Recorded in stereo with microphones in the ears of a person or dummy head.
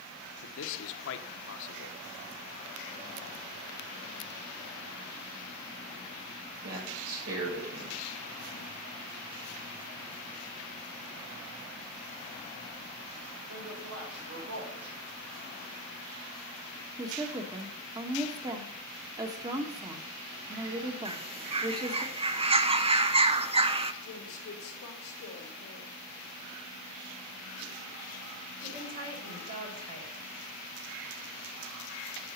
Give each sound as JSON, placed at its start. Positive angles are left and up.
{"t": 0.4, "sound": "a man speaking", "side_deg": 70, "distance_m": 1.2}
{"t": 6.6, "sound": "a man speaking", "side_deg": -80, "distance_m": 6.0}
{"t": 13.5, "sound": "a man speaking", "side_deg": -85, "distance_m": 5.5}
{"t": 17.0, "sound": "a woman speaking", "side_deg": -20, "distance_m": 1.5}
{"t": 21.1, "sound": "a bird", "side_deg": -35, "distance_m": 0.6}
{"t": 24.0, "sound": "a woman speaking", "side_deg": 55, "distance_m": 4.0}
{"t": 28.6, "sound": "a woman speaking", "side_deg": -50, "distance_m": 5.0}